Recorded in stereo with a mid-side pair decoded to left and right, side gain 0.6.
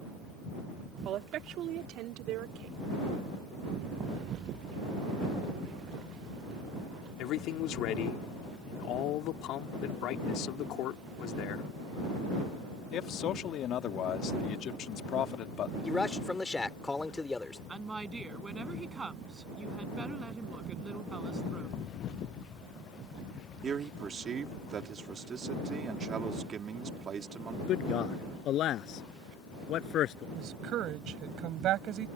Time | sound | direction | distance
1.1 | a woman speaking | 55° right | ?
7.2 | a man speaking | 65° left | ?
12.9 | a man speaking | 55° left | ?
15.8 | a man speaking | 15° left | ?
17.7 | a woman speaking | 20° right | ?
23.6 | a man speaking | 40° right | ?
27.7 | a man speaking | 55° left | ?
30.4 | a woman speaking | 60° right | ?